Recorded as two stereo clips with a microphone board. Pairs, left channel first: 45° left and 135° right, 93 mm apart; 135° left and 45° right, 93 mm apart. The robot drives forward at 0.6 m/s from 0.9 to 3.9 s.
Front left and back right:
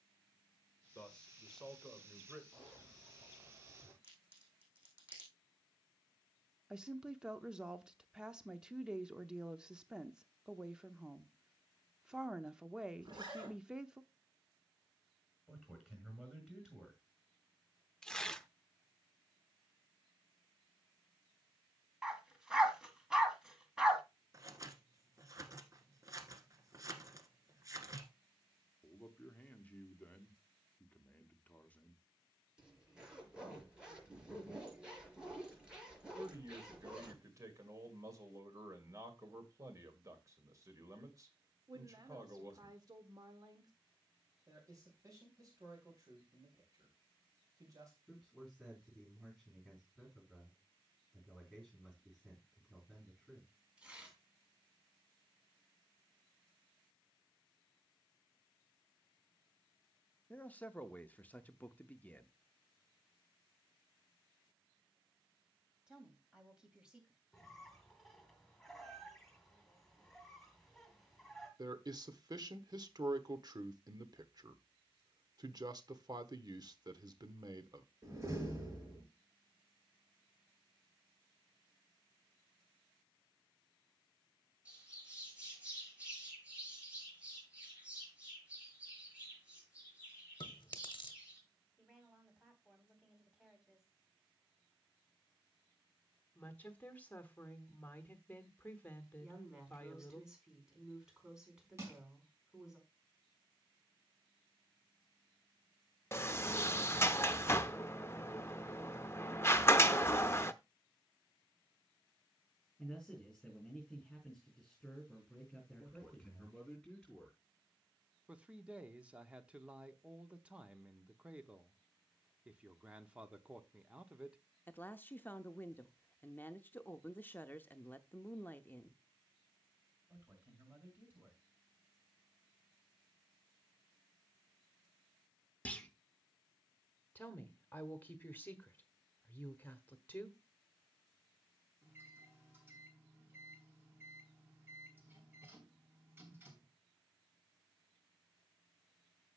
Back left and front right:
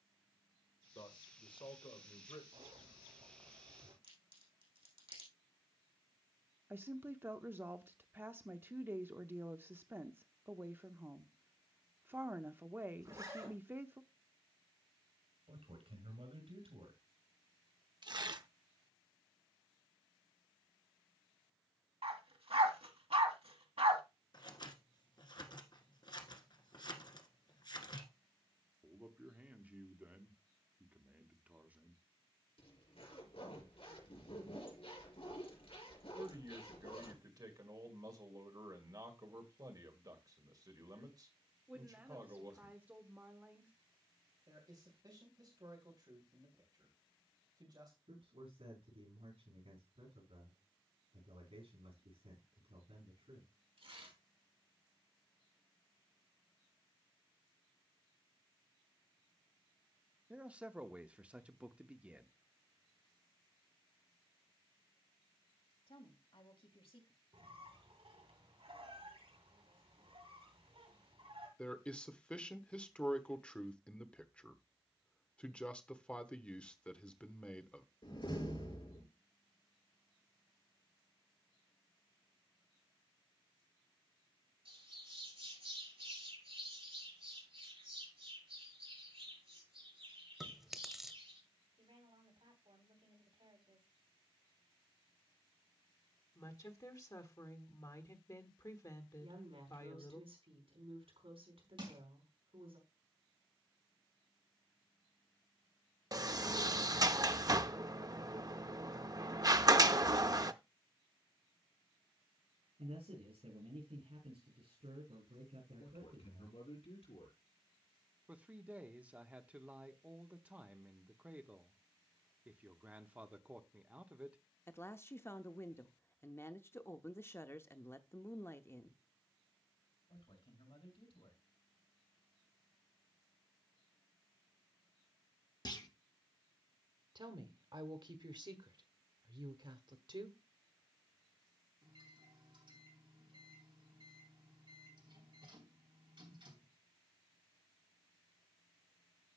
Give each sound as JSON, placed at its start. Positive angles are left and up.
{"t": 0.9, "sound": "a man speaking", "azimuth_deg": 120, "distance_m": 1.7}
{"t": 2.5, "sound": "a zipper", "azimuth_deg": -55, "distance_m": 8.5}
{"t": 4.0, "sound": "a crack", "azimuth_deg": -60, "distance_m": 5.0}
{"t": 6.7, "sound": "a woman speaking", "azimuth_deg": -65, "distance_m": 0.7}
{"t": 13.0, "sound": "a zipper", "azimuth_deg": -95, "distance_m": 5.0}
{"t": 15.5, "sound": "a man speaking", "azimuth_deg": -50, "distance_m": 6.5}
{"t": 18.0, "sound": "tearing paper", "azimuth_deg": -35, "distance_m": 0.7}
{"t": 22.0, "sound": "a dog barking", "azimuth_deg": -50, "distance_m": 1.8}
{"t": 24.3, "sound": "scissors", "azimuth_deg": 175, "distance_m": 1.3}
{"t": 28.8, "sound": "a man speaking", "azimuth_deg": 0, "distance_m": 1.1}
{"t": 32.6, "sound": "a zipper", "azimuth_deg": 145, "distance_m": 5.5}
{"t": 36.2, "sound": "a man speaking", "azimuth_deg": -85, "distance_m": 2.5}
{"t": 41.7, "sound": "a woman speaking", "azimuth_deg": -110, "distance_m": 1.1}
{"t": 44.5, "sound": "a man speaking", "azimuth_deg": -85, "distance_m": 3.5}
{"t": 48.1, "sound": "a man speaking", "azimuth_deg": -45, "distance_m": 8.0}
{"t": 53.8, "sound": "tearing paper", "azimuth_deg": -55, "distance_m": 3.0}
{"t": 60.3, "sound": "a man speaking", "azimuth_deg": 5, "distance_m": 0.7}
{"t": 65.9, "sound": "a woman speaking", "azimuth_deg": 145, "distance_m": 2.5}
{"t": 67.3, "sound": "a squeak", "azimuth_deg": -40, "distance_m": 2.5}
{"t": 71.6, "sound": "a man speaking", "azimuth_deg": -150, "distance_m": 1.1}
{"t": 78.0, "sound": "a door slam", "azimuth_deg": 165, "distance_m": 6.5}
{"t": 84.7, "sound": "a bird", "azimuth_deg": -60, "distance_m": 6.5}
{"t": 90.4, "sound": "chewing", "azimuth_deg": 40, "distance_m": 1.0}
{"t": 91.8, "sound": "a woman speaking", "azimuth_deg": -50, "distance_m": 4.0}
{"t": 96.3, "sound": "a woman speaking", "azimuth_deg": 110, "distance_m": 1.6}
{"t": 99.2, "sound": "a woman speaking", "azimuth_deg": -50, "distance_m": 4.0}
{"t": 101.8, "sound": "crushing", "azimuth_deg": -75, "distance_m": 4.0}
{"t": 106.1, "sound": "a sliding door", "azimuth_deg": -10, "distance_m": 0.6}
{"t": 112.8, "sound": "a man speaking", "azimuth_deg": -40, "distance_m": 6.0}
{"t": 115.8, "sound": "a man speaking", "azimuth_deg": 130, "distance_m": 5.5}
{"t": 118.3, "sound": "a man speaking", "azimuth_deg": -85, "distance_m": 0.9}
{"t": 124.7, "sound": "a woman speaking", "azimuth_deg": 95, "distance_m": 0.7}
{"t": 130.1, "sound": "a man speaking", "azimuth_deg": 155, "distance_m": 6.5}
{"t": 135.7, "sound": "a clunk", "azimuth_deg": 115, "distance_m": 1.0}
{"t": 137.2, "sound": "a woman speaking", "azimuth_deg": -20, "distance_m": 1.4}
{"t": 141.8, "sound": "a microwave", "azimuth_deg": -70, "distance_m": 3.0}